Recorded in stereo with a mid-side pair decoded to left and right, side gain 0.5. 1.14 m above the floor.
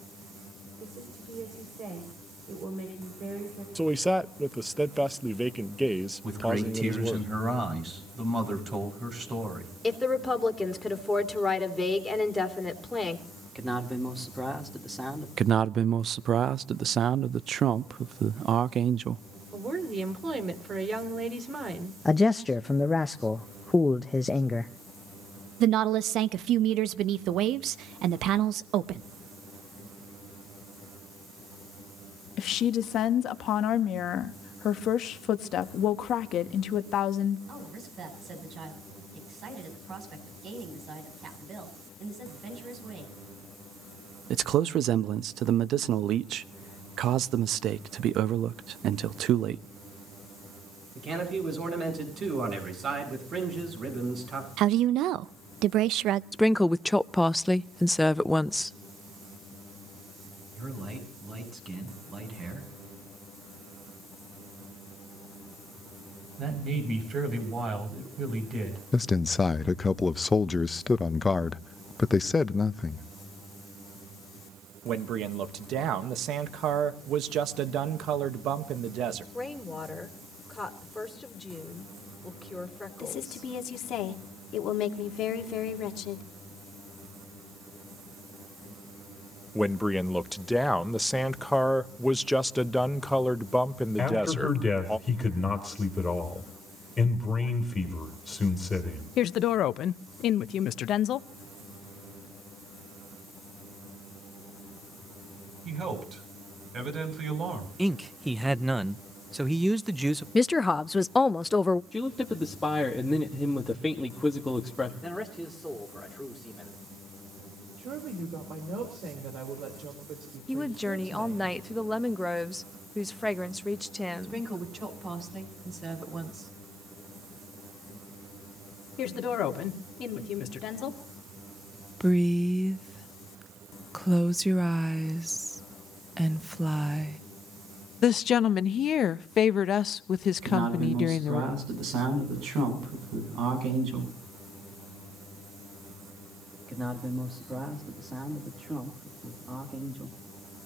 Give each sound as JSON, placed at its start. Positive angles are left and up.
{"t": 0.8, "sound": "a woman speaking", "azimuth_deg": -50, "distance_m": 6.0}
{"t": 3.8, "sound": "a man speaking", "azimuth_deg": -5, "distance_m": 0.8}
{"t": 6.2, "sound": "a man speaking", "azimuth_deg": -35, "distance_m": 6.5}
{"t": 9.8, "sound": "a woman speaking", "azimuth_deg": 15, "distance_m": 3.5}
{"t": 13.6, "sound": "a man speaking", "azimuth_deg": -5, "distance_m": 3.5}
{"t": 15.4, "sound": "a man speaking", "azimuth_deg": -50, "distance_m": 0.6}
{"t": 19.5, "sound": "a woman speaking", "azimuth_deg": -35, "distance_m": 3.0}
{"t": 22.1, "sound": "a man speaking", "azimuth_deg": 20, "distance_m": 0.7}
{"t": 25.6, "sound": "a woman speaking", "azimuth_deg": -70, "distance_m": 1.0}
{"t": 32.4, "sound": "a woman speaking", "azimuth_deg": 65, "distance_m": 1.2}
{"t": 37.5, "sound": "a woman speaking", "azimuth_deg": -55, "distance_m": 8.5}
{"t": 44.3, "sound": "a man speaking", "azimuth_deg": -65, "distance_m": 0.8}
{"t": 51.0, "sound": "a man speaking", "azimuth_deg": -45, "distance_m": 9.0}
{"t": 54.6, "sound": "a woman speaking", "azimuth_deg": -70, "distance_m": 0.6}
{"t": 56.3, "sound": "a woman speaking", "azimuth_deg": 10, "distance_m": 0.5}
{"t": 60.5, "sound": "a man speaking", "azimuth_deg": -40, "distance_m": 10.0}
{"t": 66.4, "sound": "a man speaking", "azimuth_deg": -45, "distance_m": 7.0}
{"t": 68.9, "sound": "a man speaking", "azimuth_deg": 25, "distance_m": 0.8}
{"t": 74.8, "sound": "a man speaking", "azimuth_deg": -70, "distance_m": 1.4}
{"t": 79.3, "sound": "a woman speaking", "azimuth_deg": 15, "distance_m": 3.5}
{"t": 83.0, "sound": "a woman speaking", "azimuth_deg": 65, "distance_m": 2.0}
{"t": 89.5, "sound": "a man speaking", "azimuth_deg": 5, "distance_m": 0.7}
{"t": 94.0, "sound": "a man speaking", "azimuth_deg": 20, "distance_m": 3.5}
{"t": 99.2, "sound": "a woman speaking", "azimuth_deg": 65, "distance_m": 0.6}
{"t": 105.7, "sound": "a man speaking", "azimuth_deg": -45, "distance_m": 7.5}
{"t": 107.8, "sound": "a man speaking", "azimuth_deg": -5, "distance_m": 0.6}
{"t": 110.3, "sound": "a woman speaking", "azimuth_deg": 20, "distance_m": 0.5}
{"t": 111.9, "sound": "a man speaking", "azimuth_deg": 15, "distance_m": 1.8}
{"t": 115.0, "sound": "a man speaking", "azimuth_deg": 0, "distance_m": 3.5}
{"t": 117.8, "sound": "a woman speaking", "azimuth_deg": -65, "distance_m": 4.0}
{"t": 120.5, "sound": "a woman speaking", "azimuth_deg": 10, "distance_m": 1.1}
{"t": 124.2, "sound": "a woman speaking", "azimuth_deg": -35, "distance_m": 7.5}
{"t": 129.0, "sound": "a woman speaking", "azimuth_deg": 65, "distance_m": 2.0}
{"t": 132.0, "sound": "a woman speaking", "azimuth_deg": -5, "distance_m": 0.5}
{"t": 138.0, "sound": "a woman speaking", "azimuth_deg": 55, "distance_m": 0.7}
{"t": 140.4, "sound": "a man speaking", "azimuth_deg": -70, "distance_m": 9.0}
{"t": 146.7, "sound": "a man speaking", "azimuth_deg": -20, "distance_m": 3.0}